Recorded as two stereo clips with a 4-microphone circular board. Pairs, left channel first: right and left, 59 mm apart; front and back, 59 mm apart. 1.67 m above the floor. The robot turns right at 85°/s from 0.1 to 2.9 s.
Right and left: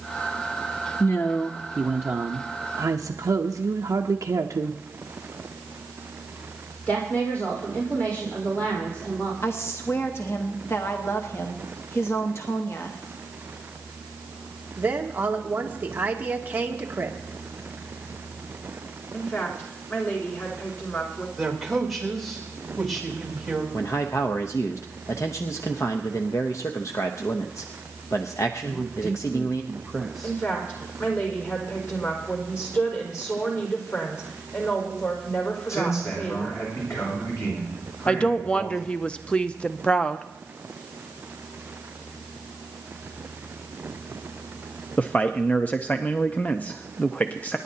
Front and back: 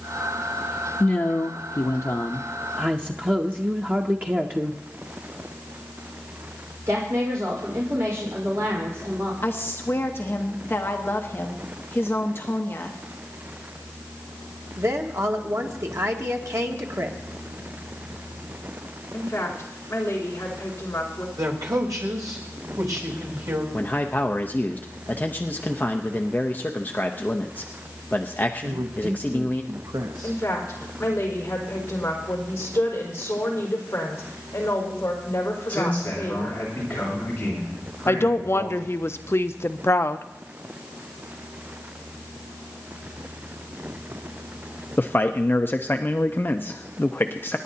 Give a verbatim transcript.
No, he went on, I suppose you'd hardly care to. Death may result from inflammation of the larynx and lungs. I swear to him that I love him, his own Tonya. Then, all at once, the idea came to Crib. In fact, my lady had piped him up with their coaches, which you can hear. When high power is used, attention is confined within very circumscribed limits, but its action is exceedingly impressive. In fact, my lady had picked him up when he stood in sore need of friends, and Oglethorpe never forgot to pay him. Had become the game. I don't wonder he was pleased and proud. The fight and nervous excitement recommenced. The quick excitement.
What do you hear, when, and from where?
1.0 s a man speaking: 45° right, 0.7 m; by 4.8 s 115° left, 0.7 m
6.9 s a woman speaking: 150° right, 4.5 m
9.4 s a woman speaking: 50° right, 1.1 m
14.8 s a woman speaking: 150° left, 1.5 m
19.1 s a woman speaking: 45° right, 3.5 m
21.4 s a man speaking: straight behind, 3.5 m
23.7 s a man speaking: 60° right, 0.7 m
28.6 s a woman speaking: straight behind, 1.1 m
30.2 s a woman speaking: 45° right, 4.5 m
35.7 s a man speaking: 60° right, 7.5 m
38.1 s a woman speaking: 25° right, 0.7 m
45.0 s a man speaking: 40° right, 0.6 m